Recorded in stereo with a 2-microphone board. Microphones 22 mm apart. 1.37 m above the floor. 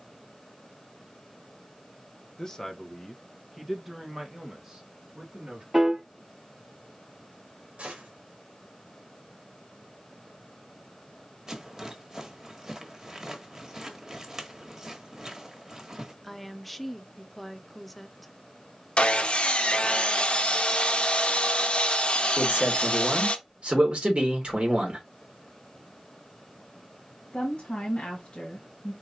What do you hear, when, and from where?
2.4 s a man speaking: 25° left (ahead or behind), 1.3 m; by 5.6 s 25° right (ahead or behind), 3 m
5.7 s a piano: 20° right (ahead or behind), 0.8 m
7.8 s a gunshot: 60° right (ahead or behind), 2.5 m
11.5 s a rattle: 20° right (ahead or behind), 1.2 m
16.2 s a woman speaking: 5° left (ahead or behind), 0.7 m
19.0 s sawing: 50° left (ahead or behind), 0.8 m
22.4 s a man speaking: 50° right (ahead or behind), 3 m
27.3 s a woman speaking: 55° left (ahead or behind), 2.0 m